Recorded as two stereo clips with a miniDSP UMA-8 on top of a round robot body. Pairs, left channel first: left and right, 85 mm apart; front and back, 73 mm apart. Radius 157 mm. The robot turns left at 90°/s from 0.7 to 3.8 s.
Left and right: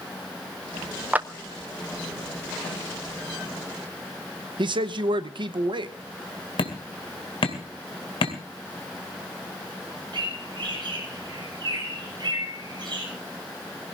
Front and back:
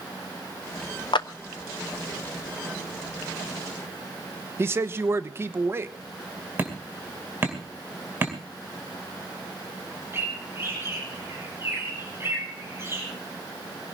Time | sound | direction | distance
1.1 | a clap | 15° right | 0.6 m
4.6 | a man speaking | 120° right | 1.2 m
6.6 | hammering | 115° left | 2.5 m
10.1 | a bird | 125° right | 7 m